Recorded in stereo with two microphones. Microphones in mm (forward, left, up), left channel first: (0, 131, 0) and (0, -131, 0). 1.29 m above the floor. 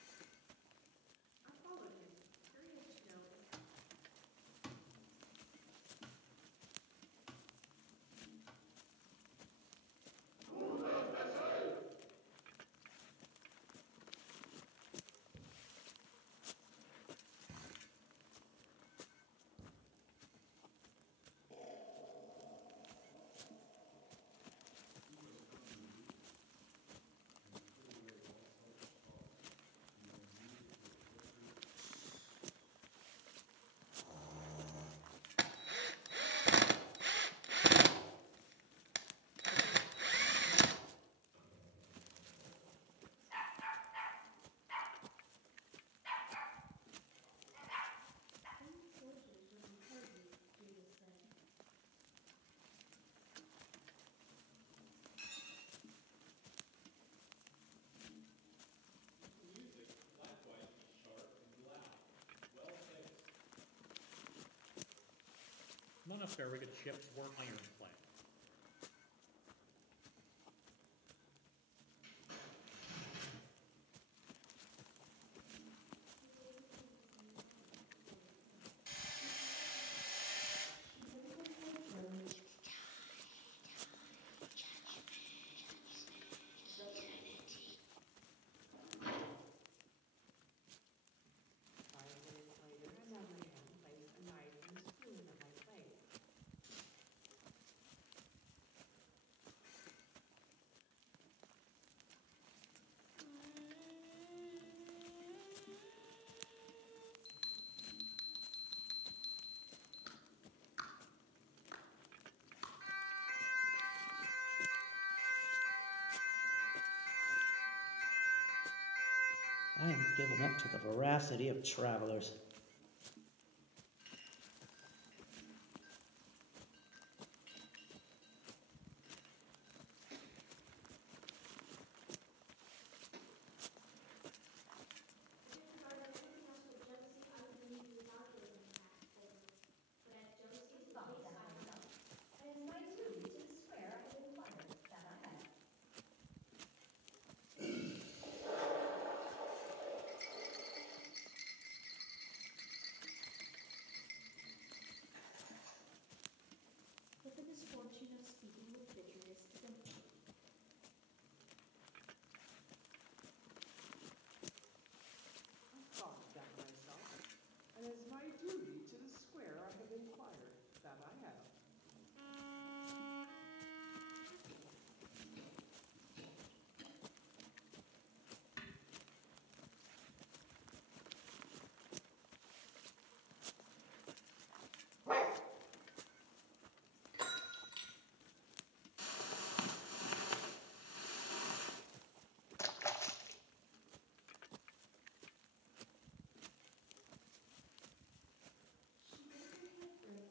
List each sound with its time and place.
1.4 s a woman speaking: 45° right (ahead or behind), 4 m
3.5 s an alarm clock: centre (ahead or behind), 1.3 m
10.5 s a shout: 85° right, 3 m
15.3 s a thud: 20° right (ahead or behind), 0.7 m
21.5 s an explosion: 30° left (ahead or behind), 0.8 m
25.1 s a man speaking: 70° right (ahead or behind), 6.5 m
31.8 s snoring: 15° right (ahead or behind), 3.5 m
35.4 s a drill: 45° right (ahead or behind), 0.6 m
41.3 s a squeak: 50° right (ahead or behind), 8 m
43.3 s a dog barking: centre (ahead or behind), 9 m
48.6 s a woman speaking: 40° right (ahead or behind), 2.5 m
55.2 s dishes clattering: 85° right, 4.5 m
59.2 s a man speaking: 35° right (ahead or behind), 9.5 m
66.0 s a man speaking: 35° left (ahead or behind), 1.1 m
72.0 s crumpling: 70° right (ahead or behind), 6.5 m
76.2 s a woman speaking: 70° right (ahead or behind), 3.5 m
78.9 s hammering: 35° left (ahead or behind), 2.5 m
80.8 s a woman speaking: 15° right (ahead or behind), 9.5 m
82.3 s whispering: 30° left (ahead or behind), 1.6 m
86.8 s a drawer: 60° right (ahead or behind), 7.5 m
91.9 s a woman speaking: 5° left (ahead or behind), 4 m
96.6 s a rattle: 45° right (ahead or behind), 5 m
103.2 s singing: centre (ahead or behind), 1.3 m
107.2 s a bell: 45° left (ahead or behind), 0.7 m
110.1 s a clap: 40° left (ahead or behind), 2.0 m
112.8 s a siren: 60° right (ahead or behind), 7 m; by 120.8 s 35° right (ahead or behind), 3 m
119.8 s a man speaking: 25° left (ahead or behind), 1.2 m
124.0 s a clink: 5° right (ahead or behind), 5.5 m
130.1 s a gunshot: 40° right (ahead or behind), 1.1 m
135.4 s a woman speaking: 75° right (ahead or behind), 4.5 m
140.7 s a woman speaking: 5° left (ahead or behind), 9.5 m
147.6 s a toilet flushing: 10° right (ahead or behind), 4 m
150.1 s a rattle: 40° left (ahead or behind), 1.4 m
155.1 s writing: 70° right (ahead or behind), 1.8 m
157.2 s a woman speaking: 30° right (ahead or behind), 3 m
159.8 s a clunk: 25° right (ahead or behind), 1.8 m
165.7 s a woman speaking: 10° right (ahead or behind), 3 m
172.2 s a violin: 65° right (ahead or behind), 0.8 m
174.5 s ticking: 40° right (ahead or behind), 8 m
178.6 s a snare drum: 15° left (ahead or behind), 1.8 m
185.1 s a dog barking: 5° right (ahead or behind), 2 m
187.1 s a bell: 15° right (ahead or behind), 1.5 m
189.0 s a whoosh: 65° left (ahead or behind), 1.1 m
192.6 s a splash: 10° left (ahead or behind), 0.9 m
199.0 s a woman speaking: 55° right (ahead or behind), 4 m